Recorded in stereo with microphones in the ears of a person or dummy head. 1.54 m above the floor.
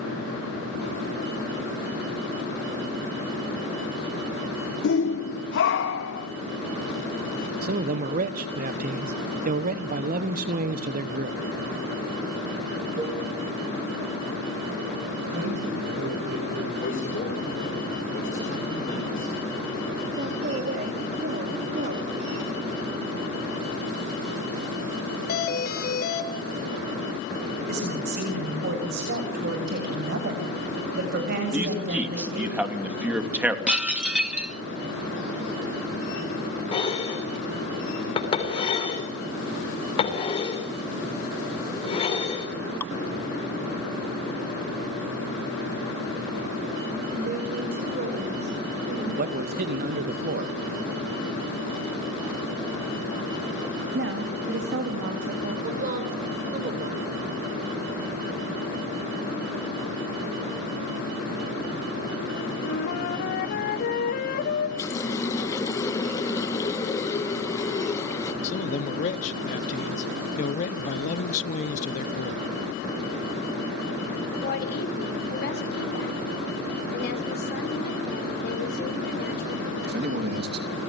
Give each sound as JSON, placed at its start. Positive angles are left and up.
{"t": 4.8, "sound": "a shout", "side_deg": 60, "distance_m": 1.7}
{"t": 7.6, "sound": "a man speaking", "side_deg": -45, "distance_m": 1.2}
{"t": 13.0, "sound": "a cowbell", "side_deg": -30, "distance_m": 6.0}
{"t": 15.2, "sound": "a man speaking", "side_deg": -65, "distance_m": 9.5}
{"t": 16.8, "sound": "a man speaking", "side_deg": 30, "distance_m": 5.0}
{"t": 20.2, "sound": "a man speaking", "side_deg": -50, "distance_m": 2.5}
{"t": 25.3, "sound": "a doorbell", "side_deg": 60, "distance_m": 4.5}
{"t": 27.7, "sound": "a woman speaking", "side_deg": -60, "distance_m": 7.0}
{"t": 31.5, "sound": "a man speaking", "side_deg": -5, "distance_m": 3.0}
{"t": 33.7, "sound": "dishes clattering", "side_deg": -5, "distance_m": 1.5}
{"t": 36.7, "sound": "dishes clattering", "side_deg": 25, "distance_m": 3.0}
{"t": 42.8, "sound": "dripping", "side_deg": 20, "distance_m": 1.0}
{"t": 47.1, "sound": "a woman speaking", "side_deg": -50, "distance_m": 5.0}
{"t": 49.2, "sound": "a man speaking", "side_deg": -55, "distance_m": 2.0}
{"t": 53.9, "sound": "a woman speaking", "side_deg": -55, "distance_m": 3.0}
{"t": 55.6, "sound": "a woman speaking", "side_deg": -50, "distance_m": 5.0}
{"t": 62.6, "sound": "a flute", "side_deg": 45, "distance_m": 1.7}
{"t": 64.8, "sound": "a running tap", "side_deg": 20, "distance_m": 0.9}
{"t": 68.4, "sound": "a man speaking", "side_deg": 45, "distance_m": 1.0}
{"t": 74.4, "sound": "a woman speaking", "side_deg": 65, "distance_m": 4.0}
{"t": 79.8, "sound": "a man speaking", "side_deg": -55, "distance_m": 2.5}